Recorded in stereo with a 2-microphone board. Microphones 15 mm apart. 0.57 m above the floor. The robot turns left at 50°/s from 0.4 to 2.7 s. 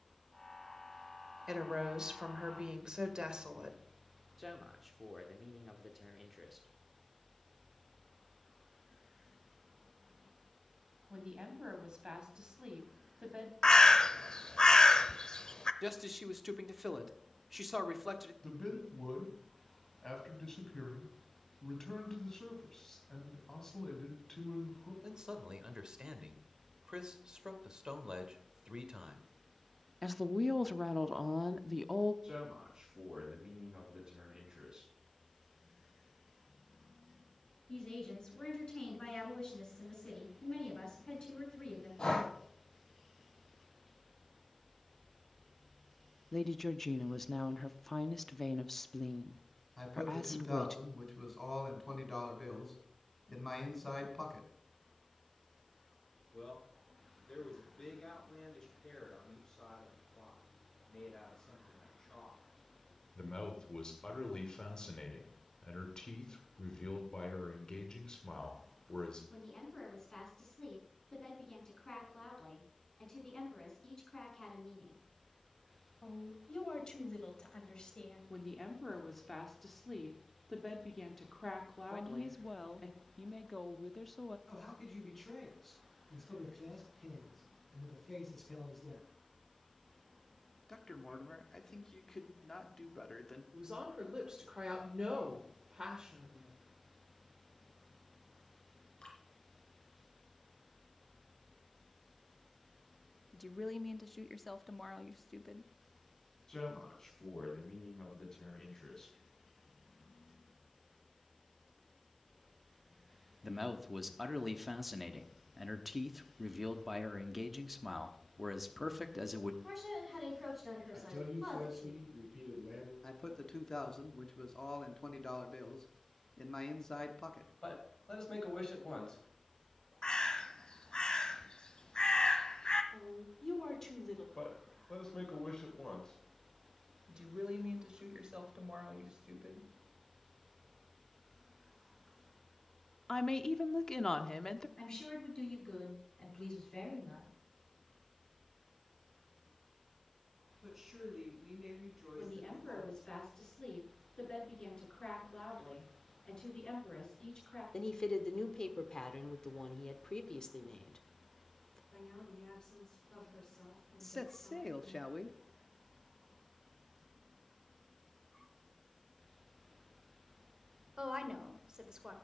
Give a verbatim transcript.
It arose from her being so desolate. So much for the meaning of the term interest. When the emperor was fast asleep, the bed... Just as she was stooping to fill it, she saw reflected... The bit would, after disappearing, return to the surface and oscillated to and fro. Then suddenly, understanding, Chris struck the stone ledge three times. As the wheels rattled on, the old... So much for the meaning of the term interest. These agents were entertained by abolitionists in the city, and many of us had two or three of them. Lady Georgina was now in her finest vein of spleen. I put the two thousand, which was all in twenty dollar bills, in my inside pocket. Well, there was a big outlandish parrot on each side of the clock, made out of something like chalk. The mouth was utterly fascinating, and her teeth, revealed by her engaging smile, were as... When the emperor was fast asleep, the bed began to crack loudly, and to the empress each crack had a meaning. Oh, you are too little to understand. When the emperor was fast asleep, the bed began to crack loudly. When he is well, and he may go whithersoever... Oh, how could you betray us? We stood with clasped hands, and with a face as pale as death. Doctor Mortimer, I think you could not do better than... It was on her lips to cry out no, passionately. Did you really mean to shoot yourself tomorrow, you stupid? So much for the meaning of the term interest. The mouth was utterly fascinating, and her teeth, revealed by her engaging smile, were as perfect as it would... Marcia had encroached on her side. I tell you, Felicity, repeated Landon. I put the two thousand, which was all in twenty dollar bills, in my inside pocket. But let us make a wish at once. Oh, you are too little. But let us make a wish at once. Did you really mean to shoot yourself tomorrow, you stupid? I may even look in on him and... Th I'm sure it would do you good, and please us very much. But surely we may rejoice... When the emperor was fast asleep, the bed began to crack loudly, and to the empress each crack... Then he fitted the new paper pattern with the one he had previously made. By now the absence of herself... Set sail, shall we? Oh, I know, said the squire.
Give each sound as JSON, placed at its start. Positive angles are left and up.
{"t": 1.5, "sound": "a woman speaking", "azimuth_deg": -25, "distance_m": 1.8}
{"t": 4.4, "sound": "a man speaking", "side_deg": -10, "distance_m": 1.1}
{"t": 11.1, "sound": "a woman speaking", "side_deg": -70, "distance_m": 3.0}
{"t": 13.6, "sound": "a bird", "side_deg": 55, "distance_m": 0.6}
{"t": 15.8, "sound": "a man speaking", "side_deg": -5, "distance_m": 1.2}
{"t": 18.4, "sound": "a man speaking", "side_deg": 25, "distance_m": 3.5}
{"t": 25.0, "sound": "a man speaking", "side_deg": -55, "distance_m": 1.7}
{"t": 30.0, "sound": "a woman speaking", "side_deg": 0, "distance_m": 0.7}
{"t": 32.2, "sound": "a man speaking", "side_deg": -50, "distance_m": 6.0}
{"t": 37.7, "sound": "a woman speaking", "side_deg": 55, "distance_m": 7.5}
{"t": 42.0, "sound": "breathing", "side_deg": 80, "distance_m": 3.5}
{"t": 46.3, "sound": "a woman speaking", "side_deg": 20, "distance_m": 0.6}
{"t": 49.8, "sound": "a man speaking", "side_deg": 10, "distance_m": 2.5}
{"t": 56.3, "sound": "a man speaking", "side_deg": 40, "distance_m": 7.5}
{"t": 63.1, "sound": "a man speaking", "side_deg": 60, "distance_m": 1.9}
{"t": 69.3, "sound": "a woman speaking", "side_deg": 30, "distance_m": 5.5}
{"t": 76.0, "sound": "a woman speaking", "side_deg": 75, "distance_m": 2.5}
{"t": 78.3, "sound": "a woman speaking", "side_deg": 10, "distance_m": 1.2}
{"t": 81.9, "sound": "a woman speaking", "side_deg": 10, "distance_m": 0.6}
{"t": 84.5, "sound": "a man speaking", "side_deg": 15, "distance_m": 5.0}
{"t": 90.7, "sound": "a man speaking", "side_deg": 30, "distance_m": 1.4}
{"t": 93.5, "sound": "a woman speaking", "side_deg": -65, "distance_m": 1.9}
{"t": 99.0, "sound": "dripping", "side_deg": 80, "distance_m": 3.0}
{"t": 103.3, "sound": "a woman speaking", "side_deg": 5, "distance_m": 0.6}
{"t": 106.5, "sound": "a man speaking", "side_deg": 35, "distance_m": 4.5}
{"t": 113.4, "sound": "a man speaking", "side_deg": -10, "distance_m": 1.0}
{"t": 119.6, "sound": "a woman speaking", "side_deg": -10, "distance_m": 4.5}
{"t": 120.9, "sound": "a man speaking", "side_deg": -30, "distance_m": 5.5}
{"t": 123.0, "sound": "a man speaking", "side_deg": 40, "distance_m": 1.0}
{"t": 127.6, "sound": "a man speaking", "side_deg": 45, "distance_m": 3.5}
{"t": 130.0, "sound": "a bird", "side_deg": 70, "distance_m": 1.2}
{"t": 132.9, "sound": "a woman speaking", "side_deg": 20, "distance_m": 1.9}
{"t": 134.3, "sound": "a man speaking", "side_deg": 45, "distance_m": 2.5}
{"t": 137.1, "sound": "a woman speaking", "side_deg": -70, "distance_m": 2.0}
{"t": 143.1, "sound": "a woman speaking", "side_deg": 40, "distance_m": 0.9}
{"t": 144.8, "sound": "a woman speaking", "side_deg": 50, "distance_m": 8.5}
{"t": 150.6, "sound": "a woman speaking", "side_deg": -15, "distance_m": 4.5}
{"t": 152.2, "sound": "a woman speaking", "side_deg": 60, "distance_m": 7.0}
{"t": 157.7, "sound": "a woman speaking", "side_deg": 50, "distance_m": 1.2}
{"t": 161.9, "sound": "a woman speaking", "side_deg": 40, "distance_m": 7.5}
{"t": 164.0, "sound": "a man speaking", "side_deg": 20, "distance_m": 0.8}
{"t": 171.0, "sound": "a woman speaking", "side_deg": -60, "distance_m": 1.7}